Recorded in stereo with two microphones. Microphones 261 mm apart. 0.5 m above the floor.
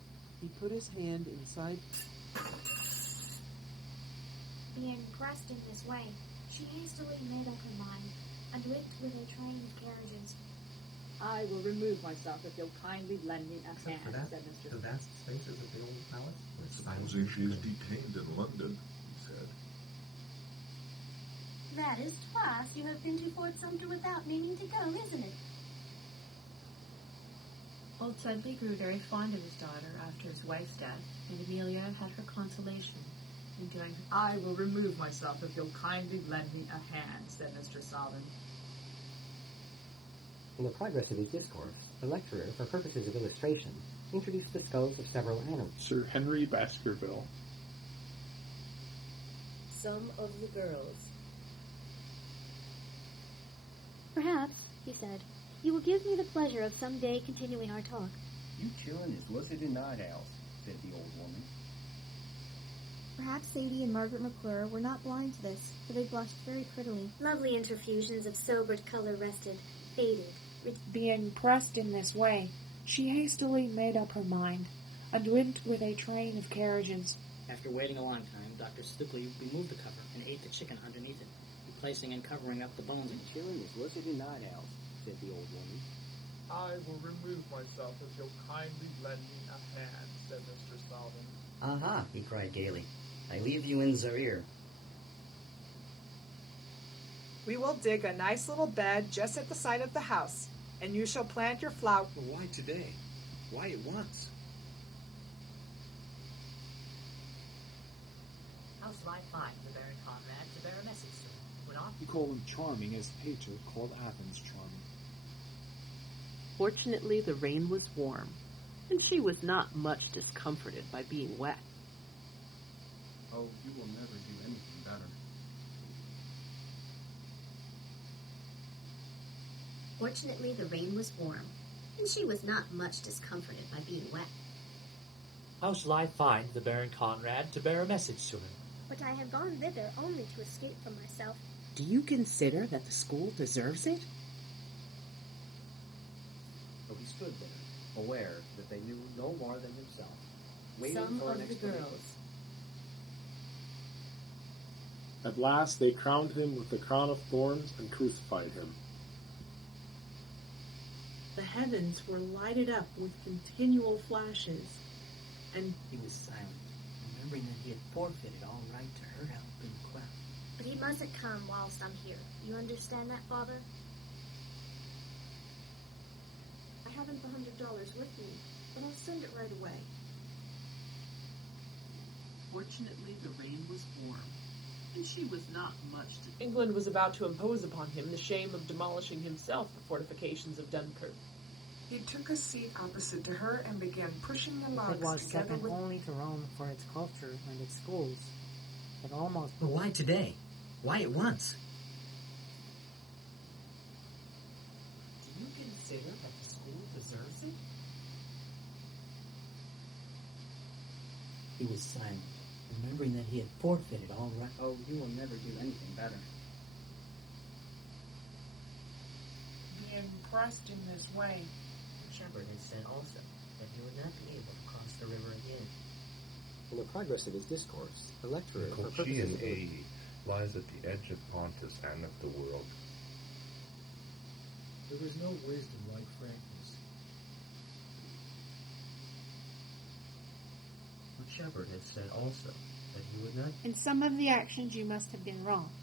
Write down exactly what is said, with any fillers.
He put his hand inside. Being pressed in this way, she hastily made up her mind, and went with a train of carriages. I will remove myself if you'll kindly lend me a hand, that, said Mister The vast spaces of the old palace? Supposing she is detained in London, he said. That is twice you have been to Fort Sumter without meaning to go, isn't it? Old Sedley grew very fond of his daughter after his wife's death, and Amelia had her consolation in doing her. I will remove myself if you'll kindly lend me a hand, said Mister Solomon. In the progress of his discourse, the lecturer, for purposes of illustration, introduced the skulls of several animals. Sir Henry Baskerville. Some of the girls. Perhaps, he said, you will give me the pleasure of some day continuing our talk. You children is lucid in night owls, said the old woman. Perhaps Sadie and Margaret McClure were not blind to this, for they blushed very prettily. Lovely interfusions of sobered color rested, faded. Being pressed in this way, she hastily made up her mind, and went with a train of carriages. After waiting a long time, Doctor Stukely removed the cover and ate the chicken underneath it, replacing and covering up the bones. And chilling is lucid in night owls, said the old woman. I will remove myself if you'll kindly lend me a hand, said Mister Solomon. Aha, he cried gaily. I leave you in Zaire. We will dig a nice little bed just at the side of the house, and you shall plant your flower. But why today? Why at once? How shall I find the Baron Conrad to bear a message to him? When off you call him charming as Pater called Athens charming. Fortunately, the rain was warm, and she was not much discomforted by being wet. Oh, you will never do anything better. Fortunately, the rain was warm, and she was not much discomforted by being wet. How shall I find the Baron Conrad to bear a message to him? But I have gone thither only to escape from myself. Do you consider that the school deserves it? So he stood there, aware that they knew no more than himself, waiting Some for an explanation. Some of the girls. At last they crowned him with the crown of thorns and crucified him. The heavens were lighted up with continual flashes, and he was silent, remembering that he had forfeited all right to her help in the cloud. But he mustn't come whilst I'm here. You understand that, Father? I haven't the hundred dollars with me, but I'll send it right away. Fortunately, the rain was warm, and she was not much to... England was about to impose upon him the shame of demolishing himself the fortifications of Dunkirk. He took a seat opposite to her and began pushing the logs together. It was second with... only to Rome for its culture and its schools. It almost... But why today? Why at once? Do you consider that the school deserves it? He was silent, remembering that he had forfeited all right. Oh, you will never do anything better. Being pressed in this way, the shepherd had said also that he would not be able to cross the river again. In the progress of his discourse, the lecturer... Colchian Ae lies at the edge of Pontus and of the world. There is no wisdom like frankness. The shepherd had said also that he would not... In some of the actions you must have been wrong.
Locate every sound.
0.4 s a woman speaking: 15° right (ahead or behind), 0.9 m
1.9 s a clunk: 60° right (ahead or behind), 1.8 m
4.7 s a woman speaking: 60° right (ahead or behind), 3 m
11.2 s a woman speaking: 25° right (ahead or behind), 1.2 m
13.8 s a man speaking: 65° left (ahead or behind), 3 m
16.7 s a man speaking: 60° right (ahead or behind), 2.5 m
21.7 s a woman speaking: 40° left (ahead or behind), 3.5 m
28.0 s a woman speaking: 60° right (ahead or behind), 2.5 m
34.1 s a woman speaking: 60° right (ahead or behind), 2.5 m
40.6 s a man speaking: 10° right (ahead or behind), 1.1 m
45.8 s a man speaking: 25° right (ahead or behind), 1.1 m
49.7 s a woman speaking: 35° right (ahead or behind), 1.5 m
54.2 s a woman speaking: 5° right (ahead or behind), 1.1 m
58.6 s a man speaking: 30° left (ahead or behind), 2.5 m
63.2 s a woman speaking: 15° right (ahead or behind), 0.7 m
67.2 s a woman speaking: 45° right (ahead or behind), 1.7 m
70.9 s a woman speaking: 30° right (ahead or behind), 1.3 m
77.5 s a man speaking: 40° left (ahead or behind), 1.4 m
83.1 s a man speaking: 15° left (ahead or behind), 1.2 m
86.5 s a woman speaking: 25° left (ahead or behind), 2.5 m
91.6 s a man speaking: 35° right (ahead or behind), 2.0 m
97.5 s a woman speaking: centre (ahead or behind), 1.8 m
102.2 s a man speaking: 35° right (ahead or behind), 1.8 m
108.8 s a man speaking: 65° right (ahead or behind), 2.5 m
112.0 s a man speaking: 25° left (ahead or behind), 0.8 m
116.6 s a woman speaking: 5° right (ahead or behind), 0.9 m
123.3 s a man speaking: 55° left (ahead or behind), 3 m
130.0 s a woman speaking: 65° left (ahead or behind), 2 m
135.6 s a man speaking: 25° right (ahead or behind), 1.5 m
138.9 s a woman speaking: 40° right (ahead or behind), 0.9 m
141.8 s a woman speaking: 40° right (ahead or behind), 1.0 m
146.9 s a man speaking: 40° left (ahead or behind), 2.5 m
150.8 s a woman speaking: 45° left (ahead or behind), 3 m
155.2 s a man speaking: 15° left (ahead or behind), 1.1 m
161.4 s a woman speaking: 50° right (ahead or behind), 1.6 m
165.9 s a man speaking: 40° left (ahead or behind), 2.5 m
170.6 s a woman speaking: 55° right (ahead or behind), 1.8 m
176.8 s a woman speaking: 50° right (ahead or behind), 1.8 m
182.5 s a woman speaking: 65° right (ahead or behind), 3.5 m
186.4 s a woman speaking: 20° right (ahead or behind), 1.3 m
191.9 s a woman speaking: 70° right (ahead or behind), 3.5 m
194.8 s a man speaking: 10° left (ahead or behind), 1.0 m
199.6 s a man speaking: 55° left (ahead or behind), 2.5 m
205.2 s a woman speaking: 65° right (ahead or behind), 3.5 m
211.6 s a man speaking: 20° right (ahead or behind), 1.4 m
214.6 s a man speaking: 40° left (ahead or behind), 2.5 m
219.7 s a woman speaking: 70° right (ahead or behind), 3.5 m
222.0 s a man speaking: 60° right (ahead or behind), 2.5 m
226.7 s a man speaking: 15° left (ahead or behind), 1.2 m
228.6 s a man speaking: 35° right (ahead or behind), 1.7 m
234.9 s a man speaking: 50° left (ahead or behind), 2.0 m
241.2 s a man speaking: 60° left (ahead or behind), 2 m
243.6 s a woman speaking: 30° right (ahead or behind), 1.0 m